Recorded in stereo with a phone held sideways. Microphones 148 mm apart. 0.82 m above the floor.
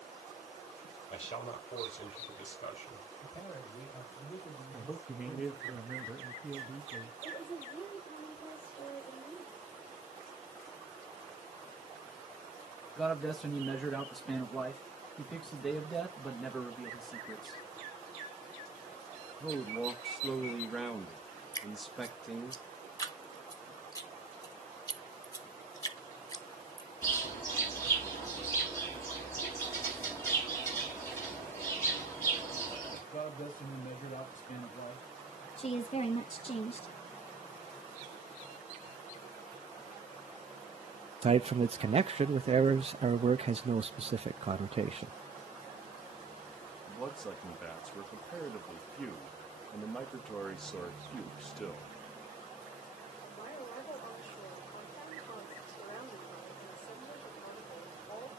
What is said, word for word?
I shall not force into the discussion. Apparently, I hope you may live to remember and feel deeply. It is a really complex story in me. God of Destiny measured out the span of life. He fixed the day of death, but never revealed his secrets. Toad walked slowly round it, inspecting. God of Destiny measured out the span of life. She is very much changed. Aside from its connection with errors, our work has no specific connotation. Blood-sucking bats were comparatively few, and the migratory sort few still.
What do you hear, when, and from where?
1.1 s a man speaking: 45° left (ahead or behind), 3.5 m
3.2 s a man speaking: 20° left (ahead or behind), 5.5 m
4.7 s a man speaking: 5° right (ahead or behind), 1.1 m
7.2 s a woman speaking: 40° left (ahead or behind), 4 m
13.0 s a man speaking: centre (ahead or behind), 1.1 m
19.4 s a man speaking: centre (ahead or behind), 1.0 m
21.5 s dripping: 25° left (ahead or behind), 0.8 m
27.0 s a bird: 20° left (ahead or behind), 7.5 m
33.1 s a man speaking: 60° left (ahead or behind), 1.5 m
35.6 s a woman speaking: 45° left (ahead or behind), 0.7 m
41.2 s a man speaking: 45° right (ahead or behind), 0.5 m
46.9 s a man speaking: 5° left (ahead or behind), 1.2 m
53.2 s a woman speaking: 40° left (ahead or behind), 4 m